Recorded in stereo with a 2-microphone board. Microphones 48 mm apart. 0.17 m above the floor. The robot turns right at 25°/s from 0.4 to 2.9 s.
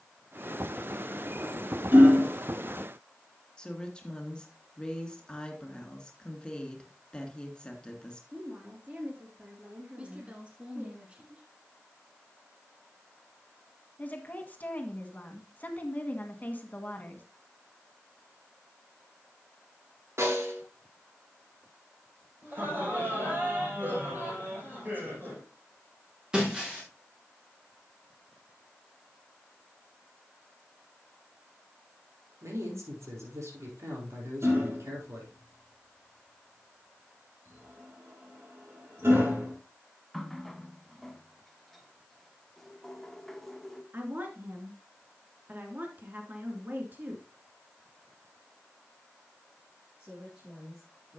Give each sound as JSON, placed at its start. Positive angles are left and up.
{"t": 1.9, "sound": "hammering", "side_deg": -45, "distance_m": 3.5}
{"t": 3.6, "sound": "a woman speaking", "side_deg": 20, "distance_m": 2.0}
{"t": 8.3, "sound": "a woman speaking", "side_deg": -35, "distance_m": 3.0}
{"t": 10.0, "sound": "a woman speaking", "side_deg": -25, "distance_m": 1.4}
{"t": 14.0, "sound": "a woman speaking", "side_deg": 35, "distance_m": 1.6}
{"t": 20.2, "sound": "a snare drum", "side_deg": -65, "distance_m": 2.0}
{"t": 22.4, "sound": "laughter", "side_deg": -45, "distance_m": 7.5}
{"t": 26.3, "sound": "breaking glass", "side_deg": -15, "distance_m": 3.5}
{"t": 32.4, "sound": "a man speaking", "side_deg": -75, "distance_m": 4.5}
{"t": 34.4, "sound": "hammering", "side_deg": -55, "distance_m": 3.0}
{"t": 40.1, "sound": "a running tap", "side_deg": 5, "distance_m": 0.9}
{"t": 43.9, "sound": "a woman speaking", "side_deg": -40, "distance_m": 2.5}
{"t": 50.0, "sound": "a woman speaking", "side_deg": -25, "distance_m": 3.5}